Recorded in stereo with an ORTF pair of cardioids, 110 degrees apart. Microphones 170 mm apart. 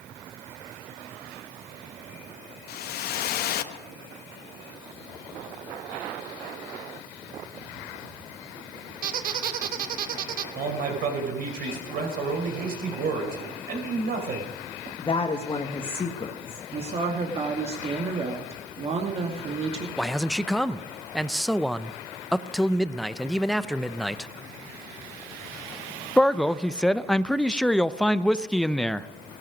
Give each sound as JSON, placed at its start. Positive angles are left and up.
{"t": 2.7, "sound": "a whoosh", "azimuth_deg": 70, "distance_m": 0.9}
{"t": 9.0, "sound": "a squeak", "azimuth_deg": -60, "distance_m": 1.3}
{"t": 10.6, "sound": "a man speaking", "azimuth_deg": -65, "distance_m": 5.0}
{"t": 15.0, "sound": "a woman speaking", "azimuth_deg": 30, "distance_m": 1.7}
{"t": 16.7, "sound": "a woman speaking", "azimuth_deg": -40, "distance_m": 2.5}
{"t": 20.0, "sound": "a man speaking", "azimuth_deg": 0, "distance_m": 0.6}
{"t": 26.2, "sound": "a man speaking", "azimuth_deg": 5, "distance_m": 0.6}